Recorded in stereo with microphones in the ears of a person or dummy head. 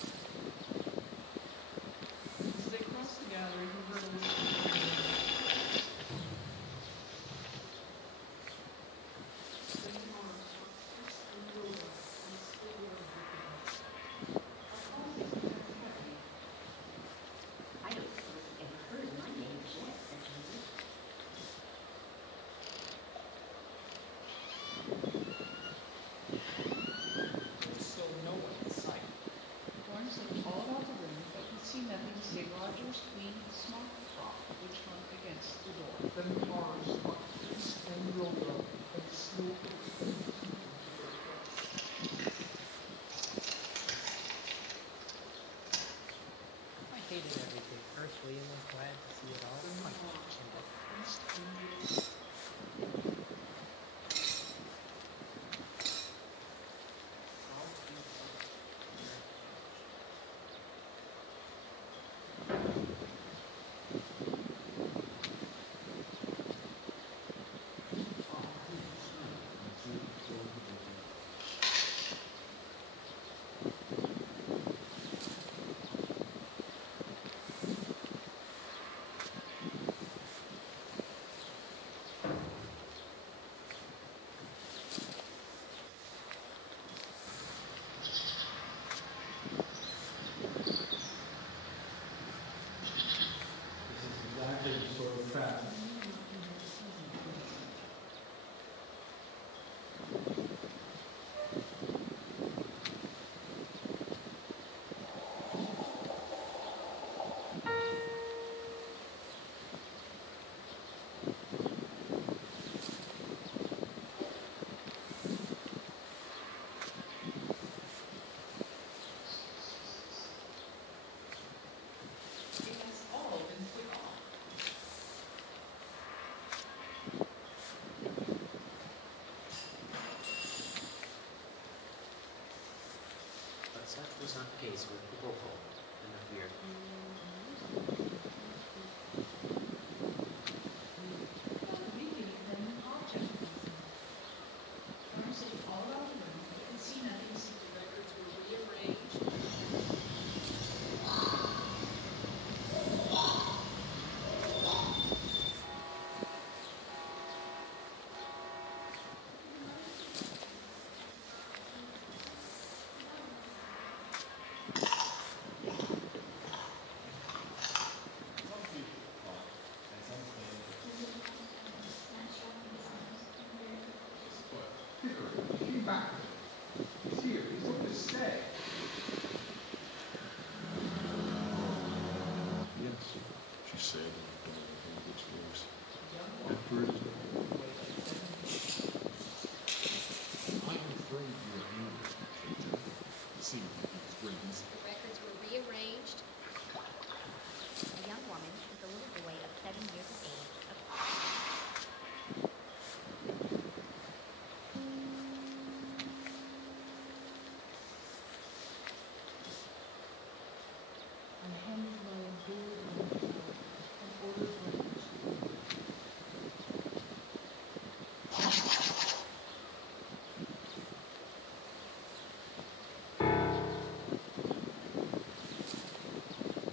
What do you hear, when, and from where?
2.6 s a woman speaking: 60° left (ahead or behind), 2.5 m; by 5.2 s centre (ahead or behind), 4 m
4.2 s boiling: 25° left (ahead or behind), 1.0 m
5.9 s an explosion: centre (ahead or behind), 0.7 m
9.8 s a woman speaking: 30° left (ahead or behind), 4.5 m
12.8 s a man speaking: 65° right (ahead or behind), 1.3 m
14.7 s a woman speaking: 45° right (ahead or behind), 7 m
17.8 s a woman speaking: 10° right (ahead or behind), 3 m
22.6 s a squeak: 20° left (ahead or behind), 1.0 m
27.6 s a man speaking: 40° left (ahead or behind), 1.7 m
29.9 s a woman speaking: 20° right (ahead or behind), 1.6 m
36.1 s a woman speaking: 15° left (ahead or behind), 5 m
41.5 s crushing: 70° right (ahead or behind), 2.5 m
46.9 s a man speaking: 40° left (ahead or behind), 0.6 m
49.6 s a woman speaking: 45° left (ahead or behind), 3 m
51.8 s dishes clattering: 70° right (ahead or behind), 0.7 m
57.5 s a man speaking: 85° left, 2 m
62.5 s a thud: 10° right (ahead or behind), 5 m
68.3 s a man speaking: 25° left (ahead or behind), 2.5 m
71.1 s a crack: 50° left (ahead or behind), 4 m
82.2 s a thud: 40° left (ahead or behind), 2 m
87.3 s a bird: 20° right (ahead or behind), 0.7 m
93.9 s a man speaking: 40° right (ahead or behind), 4 m
95.6 s a woman speaking: 50° right (ahead or behind), 4 m
97.1 s a drawer: 55° right (ahead or behind), 4 m
101.3 s a flute: 60° right (ahead or behind), 2 m
105.0 s boiling: 25° left (ahead or behind), 2.5 m
107.7 s a piano: 10° right (ahead or behind), 1.6 m
114.2 s a whoosh: 30° left (ahead or behind), 5 m
119.2 s laughter: 20° left (ahead or behind), 7.5 m
122.7 s a woman speaking: 50° left (ahead or behind), 3 m
124.6 s a camera shutter: 50° left (ahead or behind), 0.9 m
129.5 s a clunk: 35° left (ahead or behind), 3.5 m
133.7 s a man speaking: 15° left (ahead or behind), 3 m
136.6 s a woman speaking: 10° left (ahead or behind), 0.8 m
141.7 s a woman speaking: 65° left (ahead or behind), 6 m
145.1 s a woman speaking: 45° left (ahead or behind), 5.5 m
147.6 s a woman speaking: 75° left (ahead or behind), 4 m
149.3 s laughter: 65° left (ahead or behind), 4 m
155.6 s a buzzer: 25° right (ahead or behind), 0.8 m
159.3 s a woman speaking: 85° left, 8.5 m
164.8 s chewing: 25° left (ahead or behind), 1.2 m
168.4 s a man speaking: 10° right (ahead or behind), 2 m
170.8 s a woman speaking: 20° left (ahead or behind), 4.5 m
174.5 s a man speaking: 20° left (ahead or behind), 2.5 m
178.5 s singing: centre (ahead or behind), 0.7 m
182.8 s a man speaking: 75° left (ahead or behind), 1.3 m
186.0 s a woman speaking: 10° left (ahead or behind), 5 m
188.5 s a dropped coin: 45° left (ahead or behind), 7 m
190.6 s a man speaking: 25° right (ahead or behind), 1.1 m
194.7 s a woman speaking: 45° left (ahead or behind), 1.5 m
196.4 s a splash: 15° left (ahead or behind), 1.4 m
198.0 s a woman speaking: 10° right (ahead or behind), 1.1 m
200.9 s writing: 10° right (ahead or behind), 8.5 m
204.8 s a guitar: 45° right (ahead or behind), 0.6 m
211.4 s a woman speaking: 25° right (ahead or behind), 1.2 m
218.3 s writing: 50° left (ahead or behind), 0.7 m
223.2 s a piano: 25° left (ahead or behind), 0.5 m